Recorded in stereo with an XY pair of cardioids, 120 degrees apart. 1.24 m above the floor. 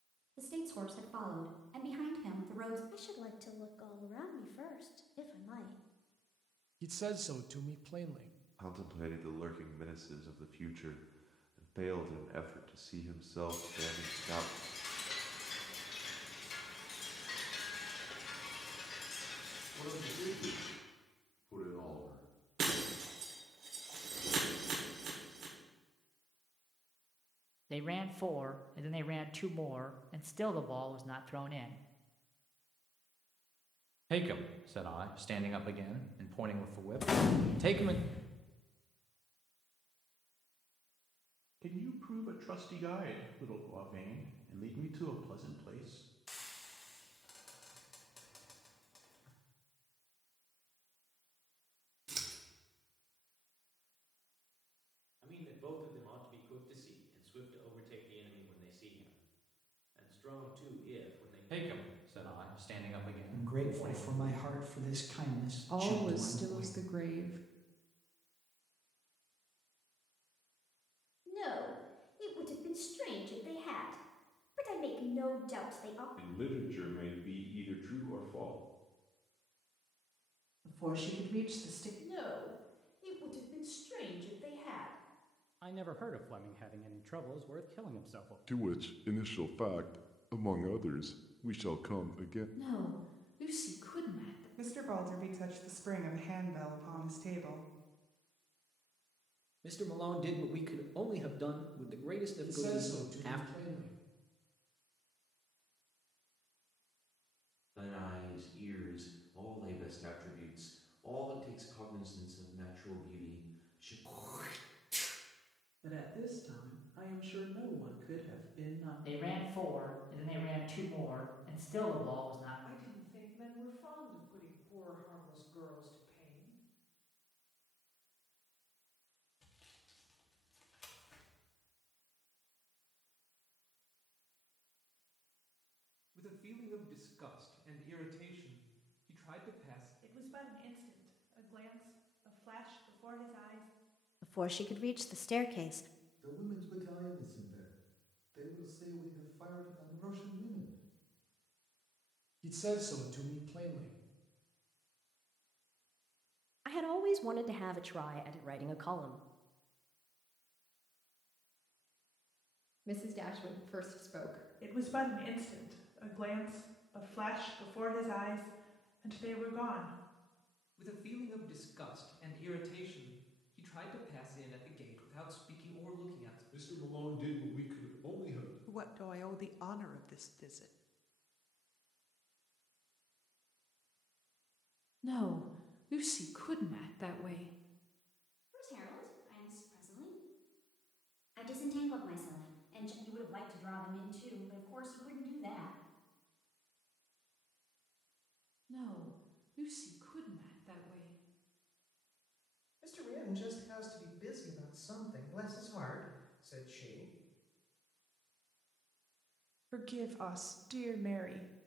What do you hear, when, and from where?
0.4 s a woman speaking: 40° right, 1.7 m
2.9 s a woman speaking: 60° left, 1.0 m
6.8 s a man speaking: 50° right, 0.5 m
8.6 s a man speaking: 30° right, 0.7 m
13.5 s a chime: 55° left, 2 m
19.8 s a man speaking: 45° left, 3.5 m
22.6 s breaking glass: 60° right, 2.0 m
27.7 s a man speaking: straight ahead, 0.6 m
34.1 s a man speaking: 45° right, 0.8 m
37.0 s a gunshot: 35° left, 0.8 m
41.6 s a man speaking: 45° right, 1.0 m
46.3 s frying: 20° left, 1.8 m
52.1 s scissors: 30° right, 1.5 m
55.2 s a man speaking: 50° right, 2.5 m
61.5 s a man speaking: 65° right, 1.7 m
63.3 s a man speaking: 35° right, 1.6 m
65.7 s a woman speaking: 30° right, 0.9 m
71.3 s a woman speaking: 40° left, 2 m
76.2 s a man speaking: 35° left, 1.3 m
80.7 s a woman speaking: 45° right, 2.5 m
82.0 s a woman speaking: 30° left, 2.5 m
85.6 s a man speaking: 25° right, 0.5 m
88.5 s a man speaking: 5° left, 0.5 m
92.6 s a woman speaking: 60° left, 1.7 m
94.6 s a woman speaking: 50° right, 1.5 m
99.6 s a man speaking: 15° right, 1.2 m
102.4 s a man speaking: 65° right, 3 m
107.8 s a man speaking: 20° left, 2.5 m
114.0 s throat clearing: straight ahead, 1.1 m
115.8 s a woman speaking: 70° right, 3 m
119.0 s a man speaking: 70° left, 3.5 m
122.6 s a woman speaking: 60° left, 2.5 m
129.4 s sawing: 25° left, 1.7 m
136.2 s a man speaking: 30° right, 1.2 m
140.0 s a woman speaking: 65° right, 1.8 m
144.2 s a woman speaking: 35° left, 0.5 m
146.2 s a man speaking: 50° right, 2.5 m
152.4 s a man speaking: 25° right, 2.0 m
156.7 s a woman speaking: 25° right, 0.6 m
162.9 s a woman speaking: straight ahead, 1.5 m
164.6 s a woman speaking: 20° left, 2.5 m
170.8 s a man speaking: 35° left, 2.5 m
176.5 s a man speaking: 45° left, 3.5 m
178.7 s a woman speaking: 60° left, 0.6 m
185.0 s a woman speaking: 20° left, 0.9 m
188.5 s a woman speaking: 50° left, 3 m
191.4 s a woman speaking: 40° left, 3 m
193.0 s a woman speaking: 20° left, 2.5 m
198.7 s a woman speaking: 25° right, 1.8 m
202.8 s a man speaking: 45° left, 4 m
209.7 s a woman speaking: 25° right, 0.9 m